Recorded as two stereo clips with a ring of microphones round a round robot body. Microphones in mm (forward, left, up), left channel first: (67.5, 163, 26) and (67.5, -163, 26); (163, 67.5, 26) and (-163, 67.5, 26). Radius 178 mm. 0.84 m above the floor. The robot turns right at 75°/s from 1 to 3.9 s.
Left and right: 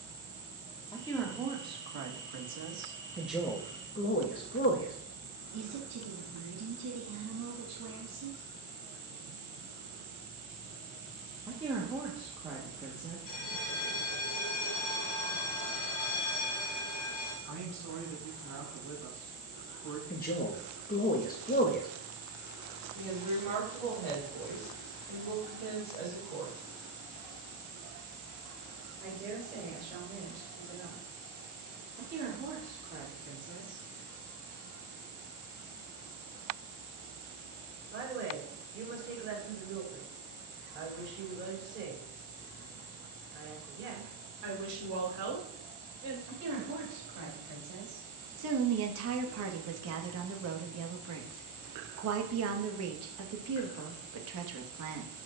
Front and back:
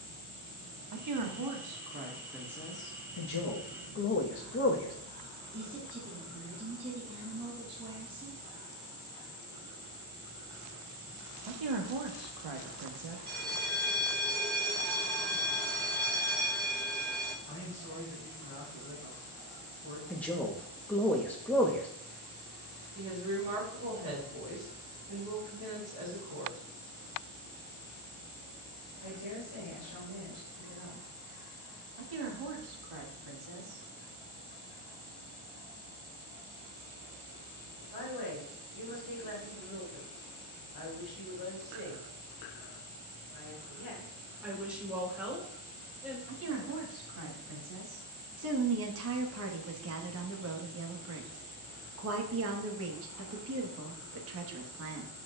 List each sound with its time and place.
0.9 s a woman speaking: 165° left, 1.2 m; by 3.0 s 50° right, 1.2 m
3.2 s a man speaking: 10° right, 0.9 m; by 4.9 s 45° left, 0.9 m
5.5 s a woman speaking: 110° right, 1.1 m
11.5 s a woman speaking: 170° right, 0.8 m
13.3 s a bell: 120° left, 1.3 m
17.4 s a man speaking: 65° right, 3.5 m
20.1 s a man speaking: 80° left, 0.7 m
22.9 s a woman speaking: 115° right, 3 m
29.0 s a woman speaking: 30° right, 3 m
32.0 s a woman speaking: 160° right, 2 m
37.9 s a woman speaking: 35° right, 4 m
44.4 s a woman speaking: 95° right, 3 m
46.3 s a woman speaking: 135° right, 3.5 m
48.4 s a woman speaking: 135° right, 1.0 m